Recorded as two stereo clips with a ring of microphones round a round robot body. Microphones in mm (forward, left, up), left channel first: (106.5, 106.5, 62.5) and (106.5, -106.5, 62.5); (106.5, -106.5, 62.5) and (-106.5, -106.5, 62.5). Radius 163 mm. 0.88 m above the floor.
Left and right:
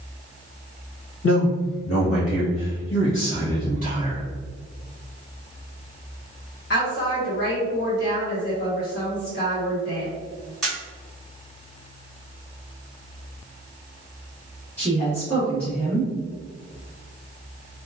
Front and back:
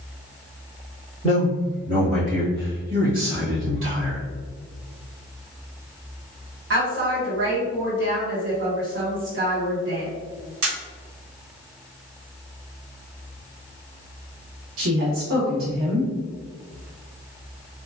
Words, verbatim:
No, no, my dear. You're excited and tired. Outside, the rain poured down as if over some skyward bay. She had spoken to him.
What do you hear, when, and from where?
1.2 s a man speaking: 70° left, 2.0 m; by 4.2 s 160° left, 1.5 m
6.7 s a woman speaking: 140° left, 1.7 m
10.6 s a camera shutter: straight behind, 1.7 m
14.8 s a woman speaking: 170° left, 1.2 m